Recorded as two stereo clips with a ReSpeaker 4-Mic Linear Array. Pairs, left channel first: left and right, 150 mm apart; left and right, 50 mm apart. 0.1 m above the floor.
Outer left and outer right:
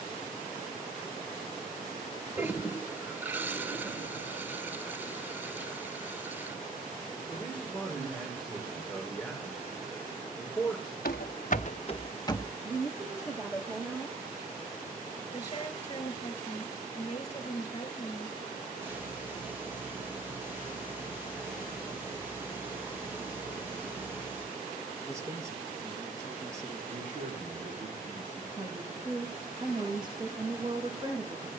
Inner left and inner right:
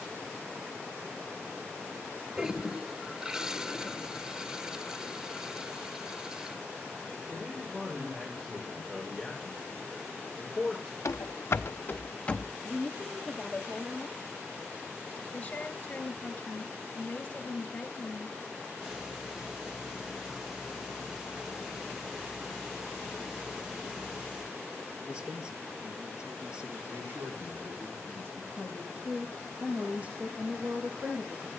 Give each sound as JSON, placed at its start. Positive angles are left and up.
{"t": 2.4, "sound": "a toilet flushing", "side_deg": -15, "distance_m": 0.7}
{"t": 7.3, "sound": "a man speaking", "side_deg": 0, "distance_m": 4.0}
{"t": 11.1, "sound": "running footsteps", "side_deg": 85, "distance_m": 0.6}
{"t": 12.6, "sound": "a woman speaking", "side_deg": -5, "distance_m": 2.5}
{"t": 15.3, "sound": "a woman speaking", "side_deg": 25, "distance_m": 1.7}
{"t": 18.8, "sound": "a hiss", "side_deg": -15, "distance_m": 7.0}
{"t": 25.1, "sound": "a man speaking", "side_deg": -20, "distance_m": 1.8}
{"t": 26.9, "sound": "a man speaking", "side_deg": -60, "distance_m": 6.0}
{"t": 28.5, "sound": "a woman speaking", "side_deg": -30, "distance_m": 5.0}